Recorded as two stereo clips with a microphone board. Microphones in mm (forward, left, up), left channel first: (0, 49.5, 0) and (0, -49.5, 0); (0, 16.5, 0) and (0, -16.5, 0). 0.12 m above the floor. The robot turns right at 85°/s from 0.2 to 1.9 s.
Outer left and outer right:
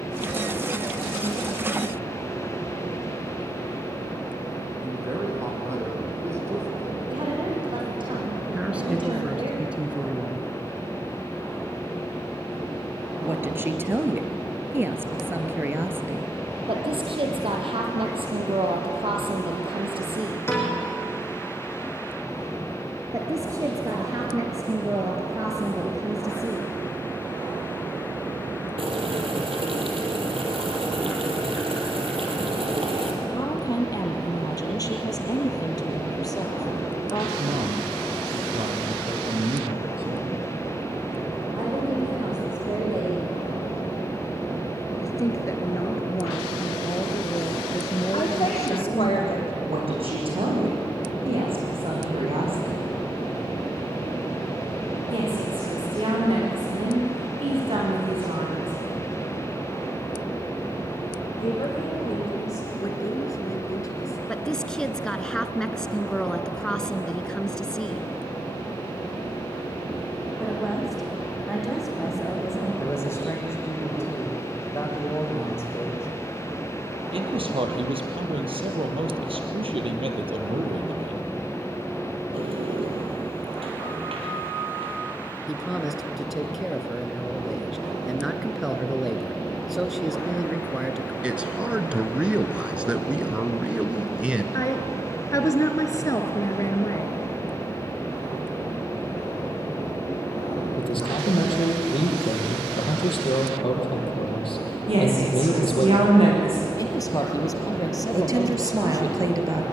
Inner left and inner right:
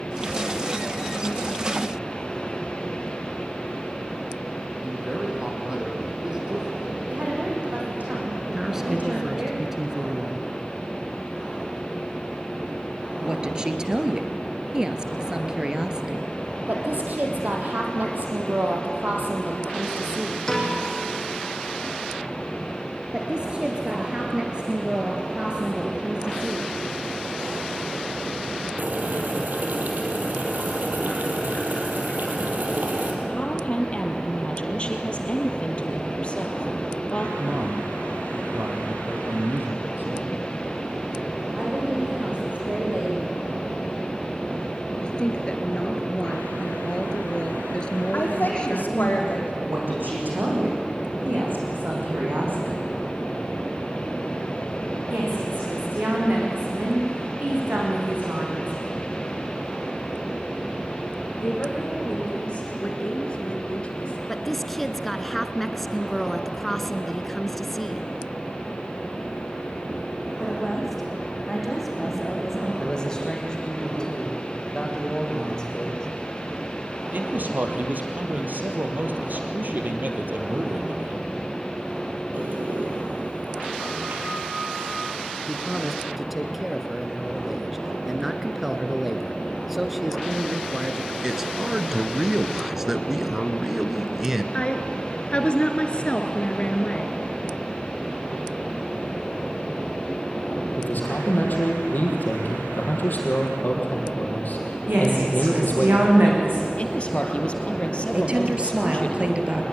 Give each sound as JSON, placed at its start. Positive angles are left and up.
{"t": 4.8, "sound": "a man speaking", "side_deg": -25, "distance_m": 5.0}
{"t": 7.1, "sound": "a woman speaking", "side_deg": -50, "distance_m": 7.0}
{"t": 8.5, "sound": "a man speaking", "side_deg": -15, "distance_m": 1.8}
{"t": 13.2, "sound": "a woman speaking", "side_deg": -25, "distance_m": 1.6}
{"t": 16.7, "sound": "a woman speaking", "side_deg": -60, "distance_m": 4.0}
{"t": 20.5, "sound": "a piano", "side_deg": 20, "distance_m": 5.5}
{"t": 23.1, "sound": "a woman speaking", "side_deg": -30, "distance_m": 2.0}
{"t": 28.8, "sound": "boiling", "side_deg": -65, "distance_m": 4.0}
{"t": 33.3, "sound": "a woman speaking", "side_deg": 40, "distance_m": 3.0}
{"t": 37.4, "sound": "a man speaking", "side_deg": -70, "distance_m": 3.5}
{"t": 41.6, "sound": "a woman speaking", "side_deg": -40, "distance_m": 9.0}
{"t": 45.0, "sound": "a woman speaking", "side_deg": 30, "distance_m": 2.0}
{"t": 48.1, "sound": "a woman speaking", "side_deg": 65, "distance_m": 5.5}
{"t": 49.6, "sound": "a woman speaking", "side_deg": -65, "distance_m": 8.0}
{"t": 55.1, "sound": "a woman speaking", "side_deg": -60, "distance_m": 9.5}
{"t": 61.4, "sound": "a woman speaking", "side_deg": 35, "distance_m": 7.0}
{"t": 62.8, "sound": "a woman speaking", "side_deg": 35, "distance_m": 2.0}
{"t": 64.3, "sound": "a woman speaking", "side_deg": 5, "distance_m": 1.2}
{"t": 70.4, "sound": "a woman speaking", "side_deg": 0, "distance_m": 7.0}
{"t": 72.8, "sound": "a man speaking", "side_deg": 25, "distance_m": 5.5}
{"t": 77.1, "sound": "a man speaking", "side_deg": -65, "distance_m": 2.5}
{"t": 82.3, "sound": "a sliding door", "side_deg": -65, "distance_m": 3.5}
{"t": 85.5, "sound": "a man speaking", "side_deg": -5, "distance_m": 1.7}
{"t": 91.2, "sound": "a man speaking", "side_deg": -10, "distance_m": 1.4}
{"t": 94.5, "sound": "a woman speaking", "side_deg": 35, "distance_m": 2.0}
{"t": 100.8, "sound": "a man speaking", "side_deg": 60, "distance_m": 5.0}
{"t": 104.9, "sound": "a woman speaking", "side_deg": -70, "distance_m": 8.0}
{"t": 106.8, "sound": "a man speaking", "side_deg": 35, "distance_m": 2.5}
{"t": 108.1, "sound": "a woman speaking", "side_deg": -35, "distance_m": 2.5}